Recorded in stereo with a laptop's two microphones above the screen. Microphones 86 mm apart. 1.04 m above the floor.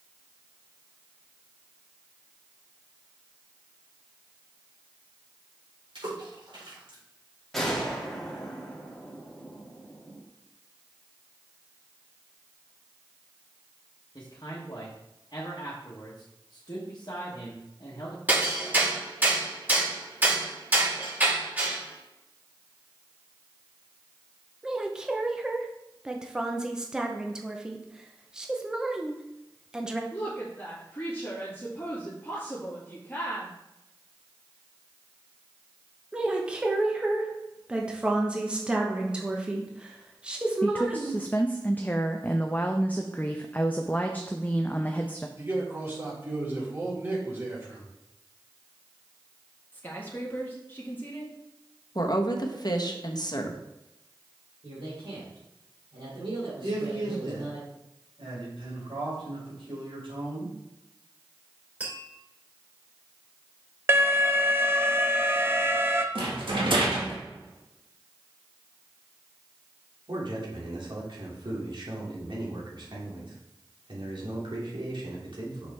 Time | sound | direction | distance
6.0 | a splash | 65° right (ahead or behind) | 3.5 m
7.5 | a gunshot | centre (ahead or behind) | 2.5 m
14.2 | a man speaking | 50° left (ahead or behind) | 1.1 m
18.3 | hammering | 20° right (ahead or behind) | 3.5 m
24.6 | a woman speaking | 10° right (ahead or behind) | 0.7 m
30.1 | a woman speaking | 25° left (ahead or behind) | 2 m
36.1 | a woman speaking | 10° right (ahead or behind) | 1.0 m
40.6 | a woman speaking | 20° left (ahead or behind) | 0.6 m
45.4 | a man speaking | 30° right (ahead or behind) | 3.5 m
49.7 | a man speaking | 25° left (ahead or behind) | 1.5 m
52.0 | a woman speaking | 50° left (ahead or behind) | 1.1 m
54.6 | a man speaking | 85° right | 3 m
56.6 | a man speaking | 80° right | 3.5 m
61.8 | tapping | 20° right (ahead or behind) | 3.5 m
63.9 | an alarm | 30° right (ahead or behind) | 0.5 m
66.2 | a rattle | 75° right (ahead or behind) | 1.5 m
70.1 | a man speaking | 70° right (ahead or behind) | 2.5 m